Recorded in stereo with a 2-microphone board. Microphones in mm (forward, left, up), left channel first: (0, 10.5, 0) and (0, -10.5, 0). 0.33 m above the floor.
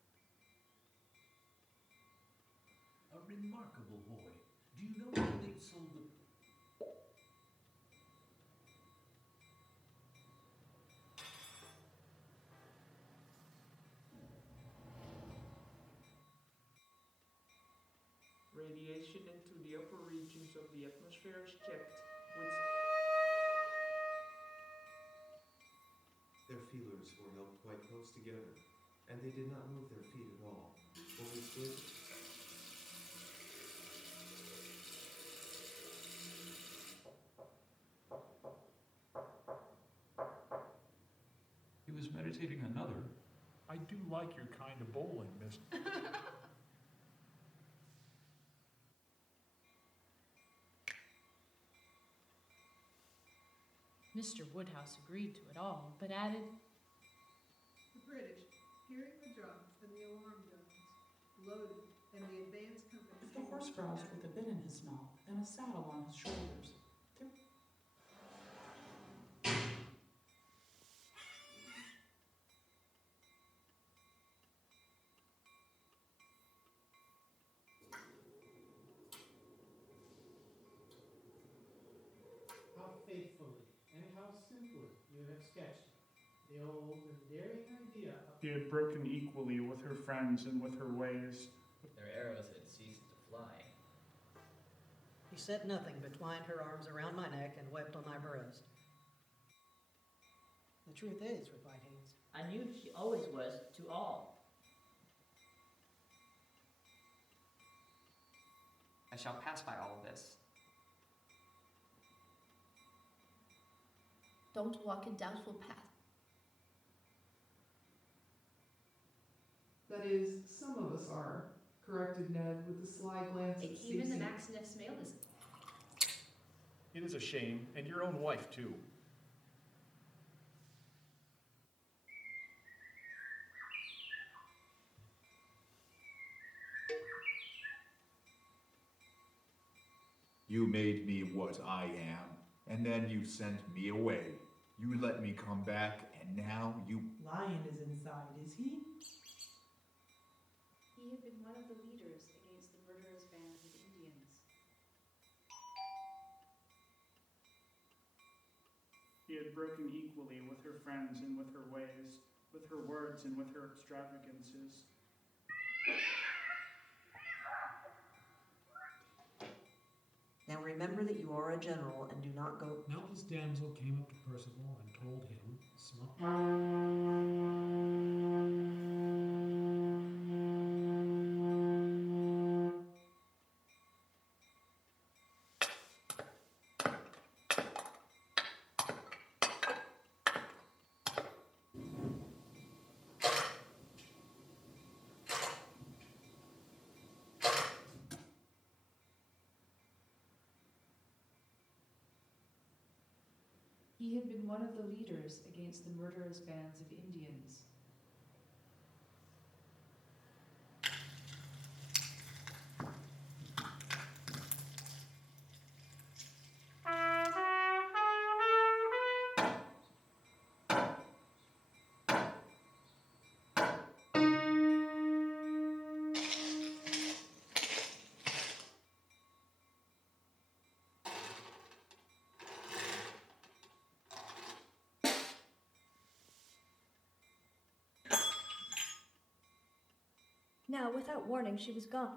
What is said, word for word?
A remarkable boy. Do you know where they sold the... Radiation into the upper regions of the atmosphere is checked with... Their feelers were held quite close together, and they did not move their feet at all. Only stood... He was meditating another. I do like your kind of bowling, mister. Mister Woodhouse agreed to it all, but added, "The British, hearing the drums and the alarm guns, loaded, and the advance company..." With the horse browsed with a bit in his mouth and a saddle on his shoulders. There... How faithfully and how simply you have sketched the old and daring idea of... She had broken equally with her friends and with her ways. Their arrows had ceased to fly. He said nothing, but twined her arms around my neck and wept on my breast. The truth is, replied Haynes, I knew she always was to all. I shall pass by all of this. Don't walk in doubtful path. That is, some of us are, corrected Ned with a sly glance at Stacey. Even the Maxineff's mail is... It is a shame, and your own wife, too. You made me what I am. And then you sent me away. You let me come back, and now you... Lion is inside, is he? He had been one of the leaders against the murderous bands of Indians. He had broken equally with her friends and with her ways, with her words and with her extravagances. Now remember that you are a general and do not go... Now this damsel came up to Percival and told him, small... He had been one of the leaders against the murderous bands of Indians. Now, without warning, she was gone.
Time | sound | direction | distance
3.1 | a man speaking | 5° right (ahead or behind) | 4 m
5.1 | a door slam | 35° right (ahead or behind) | 3.5 m
6.8 | a pop | 25° right (ahead or behind) | 2.5 m
11.2 | cutlery clinking | 30° right (ahead or behind) | 4 m
14.1 | a whoosh | 80° right | 3.5 m
18.5 | a woman speaking | 5° right (ahead or behind) | 3 m
21.6 | a flute | 10° right (ahead or behind) | 7 m
26.5 | a man speaking | 20° right (ahead or behind) | 5.5 m
30.8 | a running tap | 10° right (ahead or behind) | 5 m
37.0 | knocking | 35° right (ahead or behind) | 8 m
41.9 | a man speaking | 15° left (ahead or behind) | 1.9 m
43.7 | a man speaking | 10° left (ahead or behind) | 1.1 m
45.7 | laughter | 60° right (ahead or behind) | 1.7 m
50.9 | a finger snap | 35° right (ahead or behind) | 0.9 m
54.1 | a woman speaking | 35° left (ahead or behind) | 1.1 m
57.9 | a woman speaking | 35° right (ahead or behind) | 4 m
63.2 | a woman speaking | 10° right (ahead or behind) | 4.5 m
66.2 | a rattle | 35° right (ahead or behind) | 8 m
71.1 | a squeak | 40° right (ahead or behind) | 1.9 m
77.8 | a pop | 10° right (ahead or behind) | 3.5 m
82.7 | a man speaking | 25° right (ahead or behind) | 5 m
88.4 | a man speaking | 40° right (ahead or behind) | 2 m
92.0 | a man speaking | 65° right (ahead or behind) | 3.5 m
95.3 | a man speaking | 15° right (ahead or behind) | 1.3 m
100.9 | a man speaking | 5° left (ahead or behind) | 1.2 m
102.3 | a man speaking | 30° right (ahead or behind) | 3.5 m
109.1 | a man speaking | 5° left (ahead or behind) | 1.8 m
114.5 | a woman speaking | 10° left (ahead or behind) | 1.4 m
119.9 | a woman speaking | 55° right (ahead or behind) | 3.5 m
123.6 | a woman speaking | 15° right (ahead or behind) | 5 m
125.2 | chewing | 30° right (ahead or behind) | 2.5 m
126.9 | a man speaking | 5° left (ahead or behind) | 1.1 m
132.1 | a bird | 65° right (ahead or behind) | 2.5 m
136.9 | a cowbell | 55° left (ahead or behind) | 0.6 m
140.5 | a man speaking | 10° left (ahead or behind) | 1.2 m
147.2 | a woman speaking | 40° right (ahead or behind) | 5.5 m
149.0 | a squeak | 70° right (ahead or behind) | 3.5 m
151.0 | a woman speaking | 50° right (ahead or behind) | 5.5 m
155.5 | a doorbell | centre (ahead or behind) | 4.5 m
159.3 | a man speaking | 55° right (ahead or behind) | 3 m
165.5 | a cat meowing | 65° right (ahead or behind) | 0.9 m
169.0 | a drawer | 50° right (ahead or behind) | 5 m
170.5 | a woman speaking | 25° right (ahead or behind) | 1.9 m
172.9 | a man speaking | 40° right (ahead or behind) | 2.5 m
176.2 | a trumpet | 10° right (ahead or behind) | 6 m
185.6 | chopping | 40° right (ahead or behind) | 0.9 m
191.7 | a camera shutter | 25° right (ahead or behind) | 6 m
198.1 | a thud | 20° left (ahead or behind) | 1.9 m
204.0 | a woman speaking | 35° right (ahead or behind) | 6 m
210.8 | tearing paper | 40° right (ahead or behind) | 3 m
216.8 | a trumpet | 30° right (ahead or behind) | 2.5 m
219.4 | hammering | 40° right (ahead or behind) | 3.5 m
224.1 | a piano | 55° left (ahead or behind) | 0.7 m
226.1 | footsteps | 60° right (ahead or behind) | 2.5 m
231.1 | crushing | 60° right (ahead or behind) | 1.8 m
235.0 | a snare drum | 20° left (ahead or behind) | 1.3 m
238.1 | a bell | 50° right (ahead or behind) | 1.4 m
240.7 | a woman speaking | 25° left (ahead or behind) | 1.1 m